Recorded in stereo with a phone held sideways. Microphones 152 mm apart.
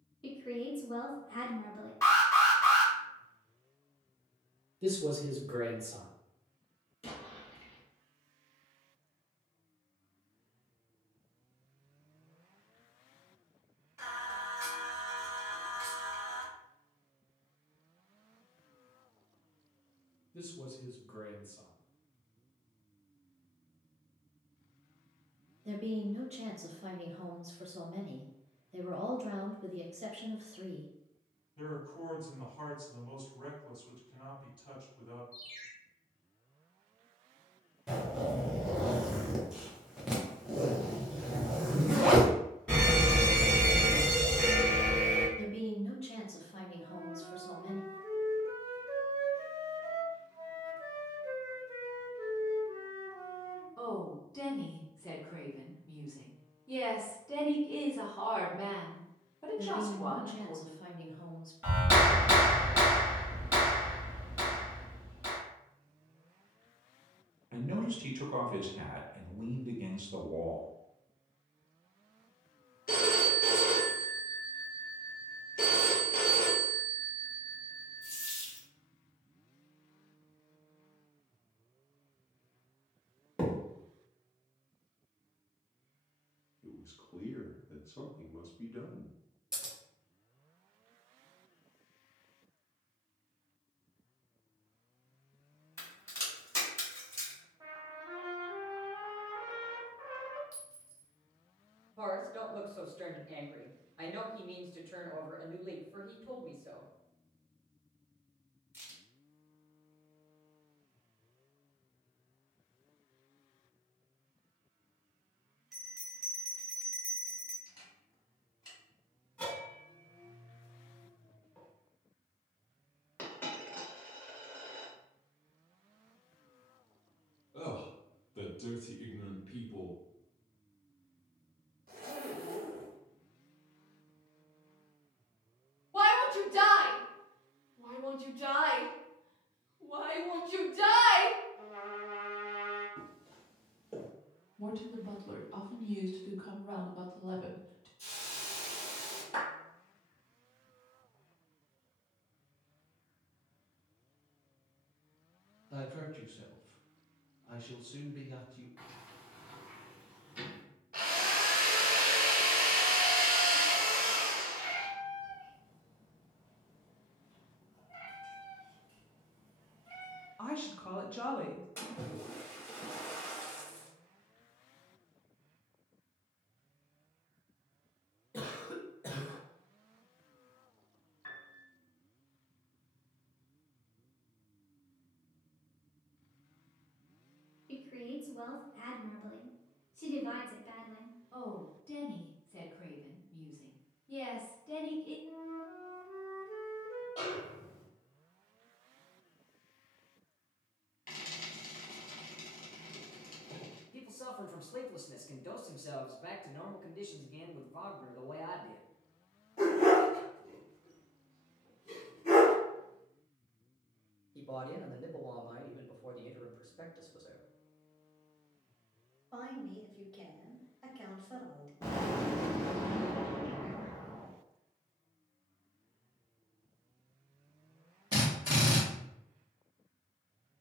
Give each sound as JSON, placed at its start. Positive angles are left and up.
{"t": 0.2, "sound": "a woman speaking", "side_deg": 30, "distance_m": 1.1}
{"t": 2.0, "sound": "an alarm", "side_deg": 20, "distance_m": 0.9}
{"t": 4.8, "sound": "a man speaking", "side_deg": -45, "distance_m": 0.7}
{"t": 7.0, "sound": "an explosion", "side_deg": 40, "distance_m": 0.9}
{"t": 14.0, "sound": "singing", "side_deg": -20, "distance_m": 0.9}
{"t": 20.3, "sound": "a man speaking", "side_deg": 15, "distance_m": 0.6}
{"t": 25.6, "sound": "a woman speaking", "side_deg": -45, "distance_m": 0.7}
{"t": 31.6, "sound": "a man speaking", "side_deg": 35, "distance_m": 1.6}
{"t": 35.3, "sound": "a ringtone", "side_deg": 65, "distance_m": 0.9}
{"t": 37.9, "sound": "a zipper", "side_deg": -5, "distance_m": 0.6}
{"t": 42.7, "sound": "a fire alarm", "side_deg": 10, "distance_m": 1.4}
{"t": 45.4, "sound": "a woman speaking", "side_deg": 40, "distance_m": 0.8}
{"t": 46.8, "sound": "a flute", "side_deg": -20, "distance_m": 0.6}
{"t": 53.8, "sound": "a woman speaking", "side_deg": 25, "distance_m": 1.2}
{"t": 59.6, "sound": "a woman speaking", "side_deg": 60, "distance_m": 0.7}
{"t": 61.6, "sound": "a clap", "side_deg": -15, "distance_m": 1.4}
{"t": 67.5, "sound": "a man speaking", "side_deg": -65, "distance_m": 0.6}
{"t": 72.9, "sound": "a phone ringing", "side_deg": 70, "distance_m": 0.5}
{"t": 78.0, "sound": "a dropped coin", "side_deg": 20, "distance_m": 1.2}
{"t": 83.4, "sound": "a thud", "side_deg": 5, "distance_m": 1.0}
{"t": 86.6, "sound": "a man speaking", "side_deg": 20, "distance_m": 0.8}
{"t": 89.5, "sound": "scissors", "side_deg": -5, "distance_m": 0.6}
{"t": 95.8, "sound": "a crack", "side_deg": 20, "distance_m": 1.4}
{"t": 97.6, "sound": "a trumpet", "side_deg": -25, "distance_m": 0.7}
{"t": 100.5, "sound": "a clink", "side_deg": 20, "distance_m": 0.9}
{"t": 102.0, "sound": "a woman speaking", "side_deg": -10, "distance_m": 1.1}
{"t": 108.7, "sound": "a crack", "side_deg": -15, "distance_m": 1.1}
{"t": 115.7, "sound": "a bell", "side_deg": 0, "distance_m": 0.7}
{"t": 117.7, "sound": "a camera shutter", "side_deg": 30, "distance_m": 1.6}
{"t": 119.4, "sound": "a bell", "side_deg": 10, "distance_m": 0.7}
{"t": 123.2, "sound": "a dropped coin", "side_deg": 15, "distance_m": 0.9}
{"t": 127.5, "sound": "a man speaking", "side_deg": 45, "distance_m": 0.9}
{"t": 131.9, "sound": "a zipper", "side_deg": -75, "distance_m": 0.6}
{"t": 135.9, "sound": "a shout", "side_deg": 15, "distance_m": 1.3}
{"t": 141.6, "sound": "a trumpet", "side_deg": -15, "distance_m": 1.5}
{"t": 143.0, "sound": "footsteps", "side_deg": -5, "distance_m": 1.7}
{"t": 144.6, "sound": "a woman speaking", "side_deg": 45, "distance_m": 1.5}
{"t": 148.0, "sound": "a hiss", "side_deg": 45, "distance_m": 1.0}
{"t": 149.3, "sound": "a clap", "side_deg": 45, "distance_m": 1.5}
{"t": 155.7, "sound": "a man speaking", "side_deg": 65, "distance_m": 1.1}
{"t": 158.8, "sound": "a sliding door", "side_deg": -10, "distance_m": 0.6}
{"t": 160.9, "sound": "a drill", "side_deg": -70, "distance_m": 0.5}
{"t": 164.6, "sound": "a cat meowing", "side_deg": 35, "distance_m": 1.4}
{"t": 170.4, "sound": "a woman speaking", "side_deg": 10, "distance_m": 0.5}
{"t": 171.8, "sound": "a splash", "side_deg": 15, "distance_m": 0.9}
{"t": 178.3, "sound": "a cough", "side_deg": 15, "distance_m": 0.6}
{"t": 181.2, "sound": "a piano", "side_deg": 15, "distance_m": 1.1}
{"t": 187.7, "sound": "a woman speaking", "side_deg": 50, "distance_m": 0.8}
{"t": 191.3, "sound": "a woman speaking", "side_deg": 15, "distance_m": 1.3}
{"t": 195.2, "sound": "a flute", "side_deg": 0, "distance_m": 1.1}
{"t": 197.2, "sound": "a snare drum", "side_deg": 40, "distance_m": 1.5}
{"t": 201.1, "sound": "frying", "side_deg": 70, "distance_m": 0.7}
{"t": 203.9, "sound": "a man speaking", "side_deg": 75, "distance_m": 0.9}
{"t": 209.6, "sound": "a dog barking", "side_deg": 50, "distance_m": 1.5}
{"t": 214.3, "sound": "a man speaking", "side_deg": 25, "distance_m": 0.7}
{"t": 219.3, "sound": "a woman speaking", "side_deg": -5, "distance_m": 1.3}
{"t": 221.8, "sound": "an explosion", "side_deg": 20, "distance_m": 0.7}
{"t": 228.1, "sound": "a drill", "side_deg": -30, "distance_m": 1.1}